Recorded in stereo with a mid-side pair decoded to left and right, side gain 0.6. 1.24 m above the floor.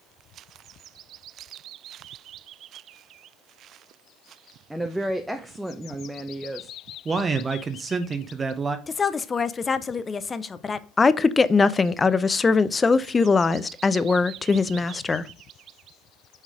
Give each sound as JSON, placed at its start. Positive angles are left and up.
{"t": 4.7, "sound": "a woman speaking", "azimuth_deg": -5, "distance_m": 0.8}
{"t": 7.0, "sound": "a man speaking", "azimuth_deg": -30, "distance_m": 0.7}
{"t": 8.9, "sound": "a woman speaking", "azimuth_deg": 25, "distance_m": 0.7}
{"t": 11.0, "sound": "a woman speaking", "azimuth_deg": 20, "distance_m": 0.5}